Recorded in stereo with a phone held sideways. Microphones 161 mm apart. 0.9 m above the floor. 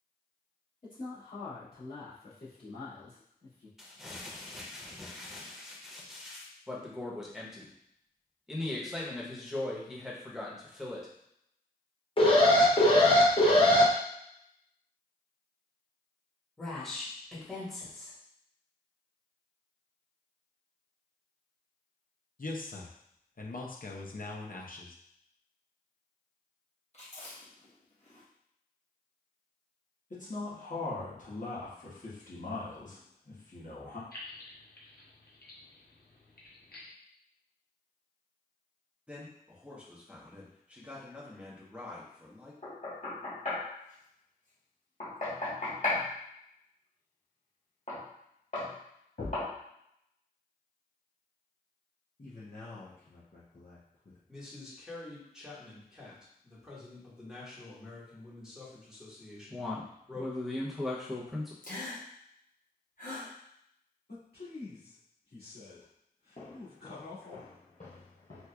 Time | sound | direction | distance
0.8 | a man speaking | 55° left (ahead or behind) | 1.6 m
3.8 | crumpling | 5° right (ahead or behind) | 0.6 m
6.7 | a man speaking | centre (ahead or behind) | 0.8 m
12.2 | an alarm | 35° left (ahead or behind) | 0.7 m
16.6 | a woman speaking | 5° left (ahead or behind) | 1.1 m
22.4 | a man speaking | 60° left (ahead or behind) | 0.6 m
26.9 | chewing | 45° left (ahead or behind) | 1.1 m
30.1 | a man speaking | 55° left (ahead or behind) | 1.1 m
34.1 | keys jangling | 70° left (ahead or behind) | 0.8 m
39.1 | a man speaking | 5° right (ahead or behind) | 0.8 m
42.6 | knocking | 50° left (ahead or behind) | 1.3 m
49.2 | a thud | 75° left (ahead or behind) | 1.9 m
52.2 | a man speaking | 60° left (ahead or behind) | 0.7 m
54.3 | a man speaking | 5° right (ahead or behind) | 1.2 m
59.5 | a man speaking | centre (ahead or behind) | 0.7 m
61.6 | a gasp | 55° left (ahead or behind) | 0.9 m
64.1 | a man speaking | 80° left | 2.0 m
66.4 | footsteps | 40° left (ahead or behind) | 1.1 m